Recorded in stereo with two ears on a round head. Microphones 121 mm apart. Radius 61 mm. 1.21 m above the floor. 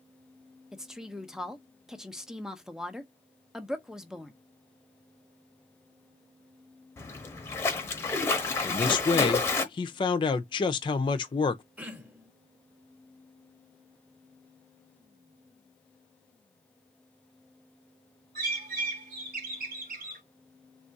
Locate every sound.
0.7 s a woman speaking: 5° right (ahead or behind), 0.8 m
7.0 s a splash: 20° left (ahead or behind), 1.1 m
8.6 s a man speaking: 35° left (ahead or behind), 0.7 m
11.8 s throat clearing: 10° right (ahead or behind), 1.2 m
18.4 s a bird: 65° right (ahead or behind), 1.6 m